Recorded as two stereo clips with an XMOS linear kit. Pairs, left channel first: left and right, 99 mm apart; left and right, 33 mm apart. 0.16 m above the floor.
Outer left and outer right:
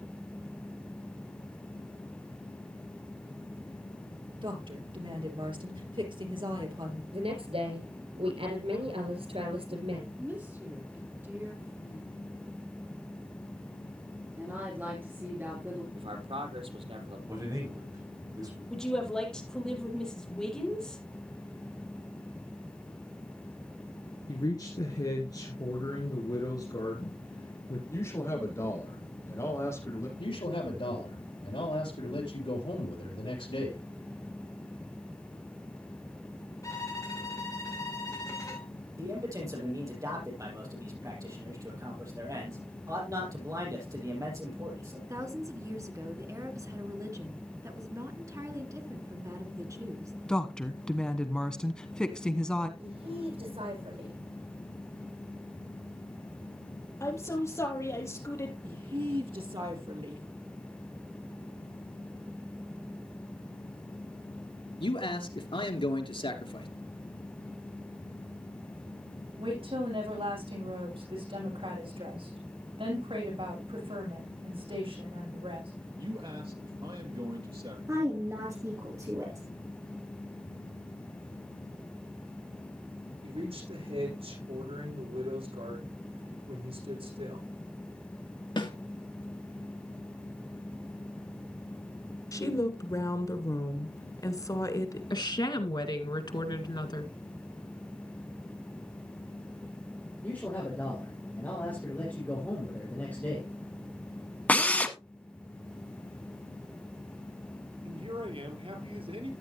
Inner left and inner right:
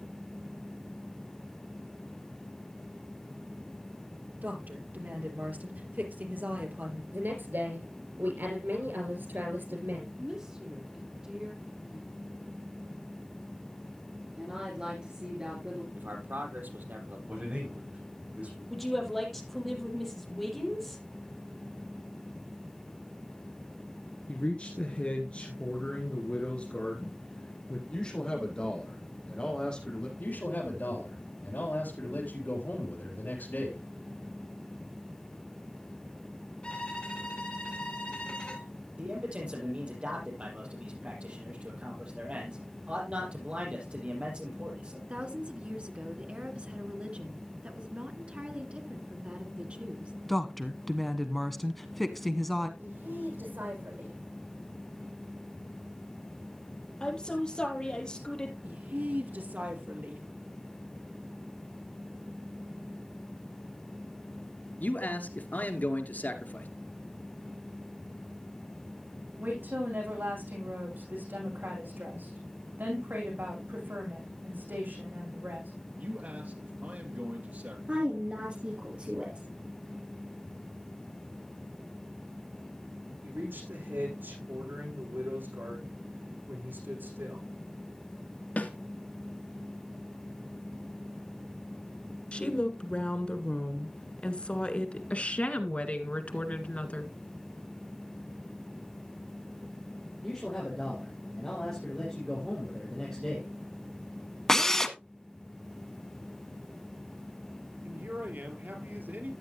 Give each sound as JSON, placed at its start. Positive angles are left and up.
{"t": 4.4, "sound": "a woman speaking", "side_deg": -60, "distance_m": 4.5}
{"t": 7.1, "sound": "a woman speaking", "side_deg": -75, "distance_m": 6.0}
{"t": 10.2, "sound": "a woman speaking", "side_deg": -20, "distance_m": 4.5}
{"t": 14.4, "sound": "a woman speaking", "side_deg": -20, "distance_m": 3.0}
{"t": 15.9, "sound": "a man speaking", "side_deg": -75, "distance_m": 4.0}
{"t": 17.3, "sound": "a man speaking", "side_deg": -40, "distance_m": 8.5}
{"t": 18.7, "sound": "a woman speaking", "side_deg": 5, "distance_m": 5.5}
{"t": 24.3, "sound": "a man speaking", "side_deg": 40, "distance_m": 2.0}
{"t": 27.9, "sound": "a man speaking", "side_deg": 30, "distance_m": 6.0}
{"t": 30.2, "sound": "a man speaking", "side_deg": 65, "distance_m": 4.0}
{"t": 36.6, "sound": "a violin", "side_deg": 35, "distance_m": 4.5}
{"t": 39.0, "sound": "a man speaking", "side_deg": -35, "distance_m": 5.5}
{"t": 45.1, "sound": "a woman speaking", "side_deg": -35, "distance_m": 2.0}
{"t": 50.3, "sound": "a woman speaking", "side_deg": 5, "distance_m": 1.0}
{"t": 52.8, "sound": "a woman speaking", "side_deg": -80, "distance_m": 8.0}
{"t": 57.0, "sound": "a woman speaking", "side_deg": 30, "distance_m": 3.5}
{"t": 58.6, "sound": "a woman speaking", "side_deg": -65, "distance_m": 3.0}
{"t": 64.8, "sound": "a man speaking", "side_deg": 60, "distance_m": 2.5}
{"t": 69.4, "sound": "a woman speaking", "side_deg": -70, "distance_m": 9.0}
{"t": 76.0, "sound": "a man speaking", "side_deg": -65, "distance_m": 2.5}
{"t": 77.9, "sound": "a woman speaking", "side_deg": -30, "distance_m": 3.5}
{"t": 83.2, "sound": "a man speaking", "side_deg": -75, "distance_m": 7.5}
{"t": 88.6, "sound": "a snare drum", "side_deg": 55, "distance_m": 2.0}
{"t": 92.3, "sound": "a woman speaking", "side_deg": 35, "distance_m": 1.7}
{"t": 95.1, "sound": "a woman speaking", "side_deg": 45, "distance_m": 1.8}
{"t": 100.2, "sound": "a man speaking", "side_deg": 15, "distance_m": 5.0}
{"t": 104.5, "sound": "a drill", "side_deg": 15, "distance_m": 1.3}
{"t": 107.8, "sound": "a man speaking", "side_deg": -70, "distance_m": 3.0}